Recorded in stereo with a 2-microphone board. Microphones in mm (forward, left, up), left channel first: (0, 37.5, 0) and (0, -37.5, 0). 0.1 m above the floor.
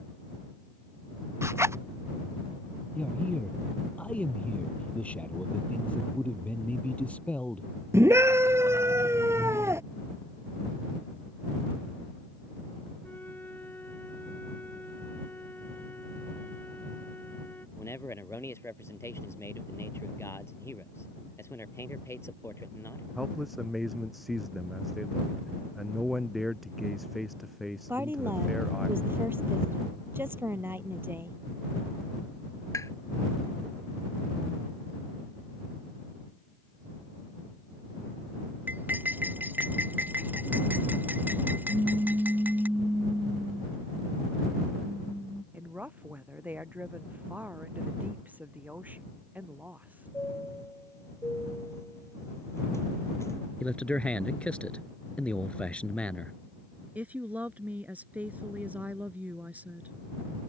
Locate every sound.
1.4 s a zipper: 40° right (ahead or behind)
3.0 s a man speaking: 20° left (ahead or behind)
7.9 s a scream: 40° right (ahead or behind)
13.0 s a flute: 25° left (ahead or behind)
17.8 s a man speaking: 35° left (ahead or behind)
23.1 s a man speaking: centre (ahead or behind)
27.9 s a woman speaking: 30° right (ahead or behind)
32.7 s tapping: 45° left (ahead or behind)
38.7 s cutlery clinking: 25° right (ahead or behind)
41.7 s a pop: centre (ahead or behind)
45.5 s a woman speaking: 20° right (ahead or behind)
50.1 s a chime: 40° left (ahead or behind)
53.6 s a man speaking: 15° left (ahead or behind)
57.0 s a woman speaking: 20° right (ahead or behind)